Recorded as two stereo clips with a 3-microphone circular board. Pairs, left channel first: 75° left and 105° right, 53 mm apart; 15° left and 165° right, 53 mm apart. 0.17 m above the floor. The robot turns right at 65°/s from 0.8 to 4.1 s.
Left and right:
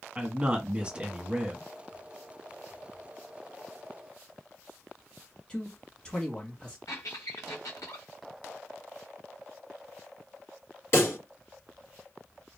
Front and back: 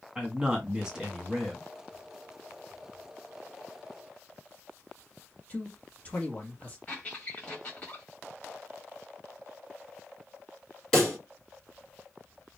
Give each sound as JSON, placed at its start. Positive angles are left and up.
{"t": 0.1, "sound": "a man speaking", "azimuth_deg": -115, "distance_m": 1.2}
{"t": 5.5, "sound": "a man speaking", "azimuth_deg": 20, "distance_m": 1.7}
{"t": 6.9, "sound": "a squeak", "azimuth_deg": 80, "distance_m": 1.7}
{"t": 10.9, "sound": "a pop", "azimuth_deg": 100, "distance_m": 2.0}